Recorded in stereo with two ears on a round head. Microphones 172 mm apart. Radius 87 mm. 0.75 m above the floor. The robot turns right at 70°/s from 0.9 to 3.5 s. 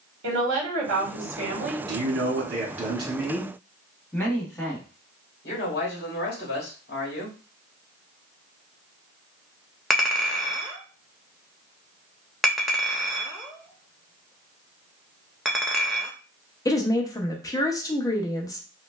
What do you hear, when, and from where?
0.2 s a woman speaking: 105° right, 1.9 m; by 1.8 s 45° right, 1.9 m
1.9 s a man speaking: 100° right, 1.3 m; by 3.5 s 10° left, 1.3 m
4.1 s a man speaking: 10° left (ahead or behind), 1.6 m
5.4 s a man speaking: 55° left (ahead or behind), 2 m
9.9 s a clink: centre (ahead or behind), 0.7 m
16.6 s a woman speaking: 20° left (ahead or behind), 0.8 m